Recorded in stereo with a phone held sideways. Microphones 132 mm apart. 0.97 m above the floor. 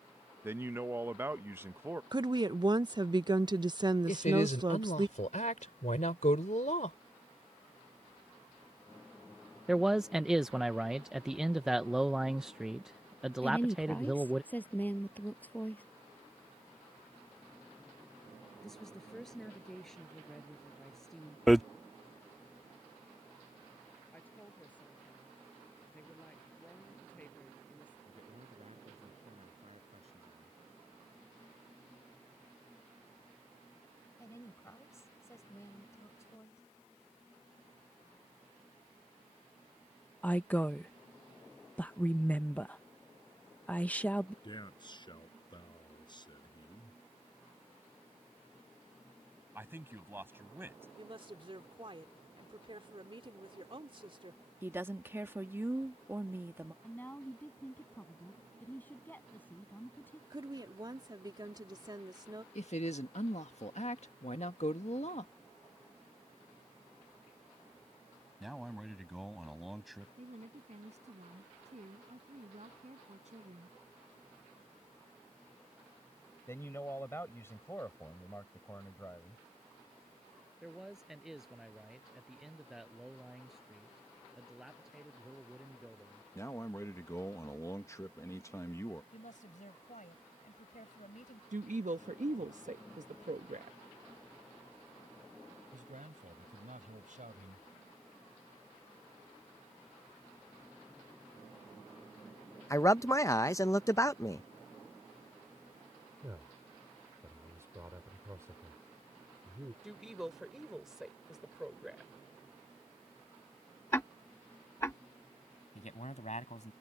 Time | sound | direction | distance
0.4 | a man speaking | 20° right (ahead or behind) | ?
2.1 | a woman speaking | 35° right (ahead or behind) | ?
4.1 | a woman speaking | 65° left (ahead or behind) | ?
9.7 | a man speaking | 5° right (ahead or behind) | ?
13.4 | a woman speaking | 10° left (ahead or behind) | ?
18.6 | a woman speaking | 5° left (ahead or behind) | ?
21.5 | hammering | 5° left (ahead or behind) | ?
24.1 | a woman speaking | 10° left (ahead or behind) | ?
28.1 | a man speaking | 55° right (ahead or behind) | ?
34.2 | a woman speaking | 20° left (ahead or behind) | ?
40.2 | a woman speaking | 10° left (ahead or behind) | ?
44.4 | a man speaking | 35° left (ahead or behind) | ?
49.5 | a man speaking | 15° right (ahead or behind) | ?
51.0 | a woman speaking | 40° right (ahead or behind) | ?
54.6 | a woman speaking | 20° right (ahead or behind) | ?
56.8 | a woman speaking | 15° left (ahead or behind) | ?
60.3 | a woman speaking | 35° right (ahead or behind) | ?
62.5 | a woman speaking | 55° left (ahead or behind) | ?
68.4 | a man speaking | centre (ahead or behind) | ?
70.2 | a woman speaking | 60° right (ahead or behind) | ?
76.5 | a man speaking | 20° left (ahead or behind) | ?
80.6 | a man speaking | 5° right (ahead or behind) | ?
86.3 | a man speaking | 20° left (ahead or behind) | ?
89.1 | a woman speaking | 75° left (ahead or behind) | ?
91.5 | a woman speaking | 70° right (ahead or behind) | ?
95.7 | a man speaking | 80° right | ?
102.7 | a man speaking | 25° left (ahead or behind) | ?
106.2 | a man speaking | 20° right (ahead or behind) | ?
109.8 | a woman speaking | 5° right (ahead or behind) | ?
113.9 | ticking | 20° left (ahead or behind) | ?
115.8 | a man speaking | 60° left (ahead or behind) | ?